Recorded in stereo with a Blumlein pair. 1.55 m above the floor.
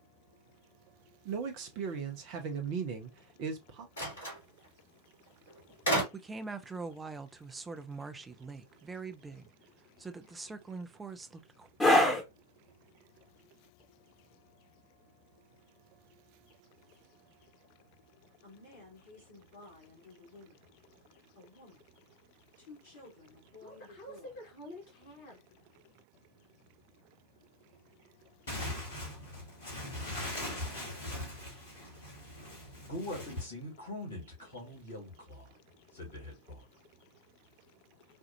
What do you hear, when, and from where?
1.2 s a man speaking: 45° right, 0.7 m
4.0 s a door slam: 70° left, 3 m
6.1 s a woman speaking: 10° right, 0.5 m
11.8 s a scream: 10° left, 1.1 m
18.4 s a woman speaking: 60° left, 1.7 m
23.6 s a woman speaking: 55° left, 1.6 m
28.5 s tearing paper: 65° left, 3 m
32.9 s a man speaking: 70° left, 2.5 m